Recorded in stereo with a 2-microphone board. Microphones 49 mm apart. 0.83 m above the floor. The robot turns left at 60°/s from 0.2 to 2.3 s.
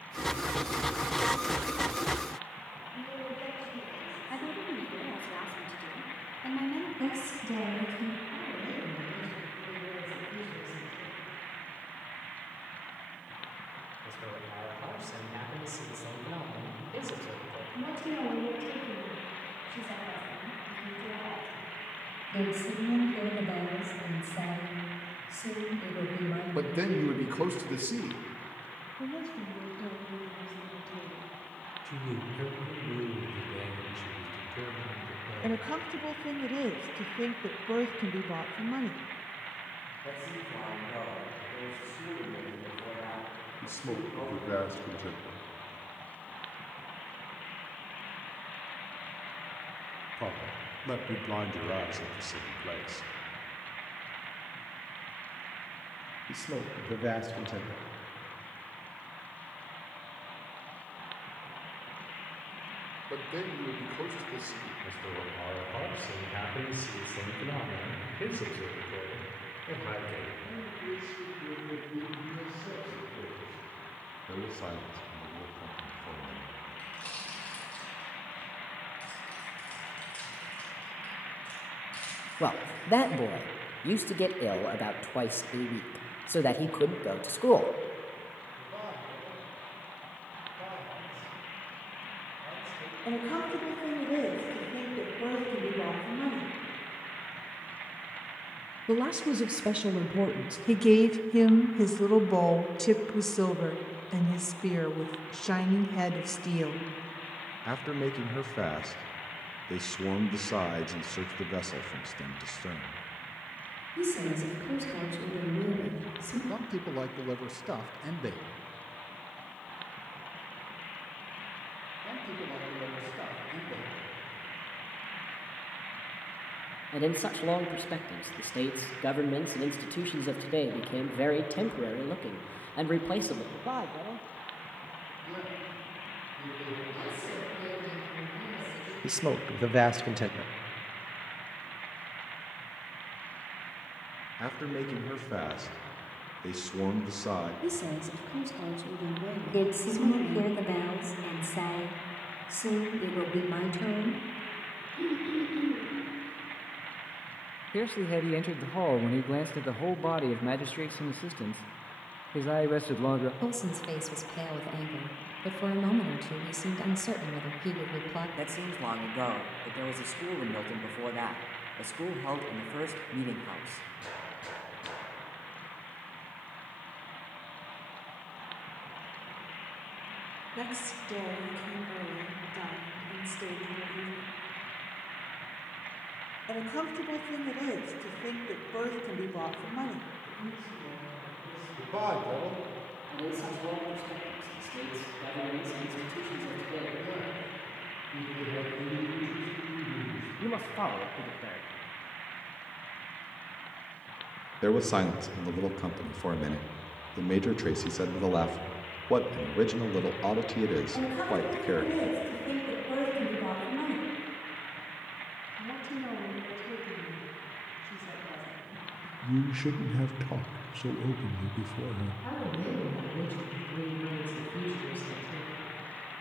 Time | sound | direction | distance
2.9 | a woman speaking | 10° left (ahead or behind) | 5.5 m
4.3 | a woman speaking | 30° left (ahead or behind) | 2 m
7.0 | a woman speaking | 75° right (ahead or behind) | 7 m
8.3 | a woman speaking | 50° right (ahead or behind) | 5 m
14.0 | a man speaking | 80° right | 3 m
17.7 | a woman speaking | 45° right (ahead or behind) | 6 m
22.3 | a woman speaking | 75° left (ahead or behind) | 5 m
26.6 | a man speaking | 45° right (ahead or behind) | 1.2 m
29.0 | a woman speaking | 20° left (ahead or behind) | 1.7 m
31.9 | a man speaking | centre (ahead or behind) | 3 m
35.4 | a woman speaking | 25° right (ahead or behind) | 0.7 m
40.0 | a man speaking | 45° left (ahead or behind) | 4 m
43.6 | a man speaking | 55° left (ahead or behind) | 1.2 m
50.2 | a man speaking | centre (ahead or behind) | 1.4 m
56.3 | a man speaking | 5° right (ahead or behind) | 1.2 m
63.1 | a man speaking | 45° right (ahead or behind) | 1.9 m
64.8 | a man speaking | 35° left (ahead or behind) | 2.5 m
70.4 | a man speaking | 20° right (ahead or behind) | 8.5 m
74.3 | a man speaking | 25° left (ahead or behind) | 1.5 m
76.8 | a pop | 25° left (ahead or behind) | 5 m
82.4 | a man speaking | 45° left (ahead or behind) | 0.6 m
88.6 | a man speaking | 75° right (ahead or behind) | 4.5 m
93.0 | a woman speaking | 35° left (ahead or behind) | 2.5 m
98.9 | a woman speaking | 25° right (ahead or behind) | 0.7 m
100.7 | a woman speaking | 10° left (ahead or behind) | 0.8 m
107.7 | a man speaking | 10° left (ahead or behind) | 0.6 m
114.0 | a woman speaking | 65° right (ahead or behind) | 3.5 m
116.5 | a man speaking | 10° right (ahead or behind) | 0.6 m
122.0 | a man speaking | 65° right (ahead or behind) | 2.5 m
126.9 | a man speaking | 35° left (ahead or behind) | 0.9 m
133.5 | a man speaking | 60° right (ahead or behind) | 0.7 m
135.2 | a man speaking | 25° right (ahead or behind) | 6.5 m
136.9 | a woman speaking | 45° left (ahead or behind) | 5.5 m
139.0 | a man speaking | 15° right (ahead or behind) | 0.6 m
144.4 | a man speaking | 10° right (ahead or behind) | 1.2 m
147.6 | a woman speaking | 75° right (ahead or behind) | 1.6 m
149.5 | a woman speaking | 55° left (ahead or behind) | 1.6 m
155.0 | throat clearing | 5° left (ahead or behind) | 7 m
157.7 | a man speaking | 30° left (ahead or behind) | 0.5 m
163.4 | a woman speaking | 10° left (ahead or behind) | 1.0 m
168.4 | a man speaking | 60° right (ahead or behind) | 1.1 m
174.0 | a gunshot | 25° right (ahead or behind) | 4 m
180.6 | a woman speaking | 50° right (ahead or behind) | 2 m
186.5 | a woman speaking | 60° left (ahead or behind) | 1.5 m
190.2 | a man speaking | 15° right (ahead or behind) | 7.5 m
191.8 | a man speaking | 75° right (ahead or behind) | 3 m
193.1 | a man speaking | 85° right | 7 m
197.0 | a man speaking | 65° left (ahead or behind) | 8 m
200.4 | a man speaking | 50° left (ahead or behind) | 0.9 m
204.6 | a man speaking | 10° left (ahead or behind) | 0.9 m
210.9 | a woman speaking | 45° left (ahead or behind) | 6.5 m
215.6 | a woman speaking | 85° right | 7 m
219.2 | a man speaking | 10° right (ahead or behind) | 0.8 m
222.2 | a woman speaking | 40° left (ahead or behind) | 6.5 m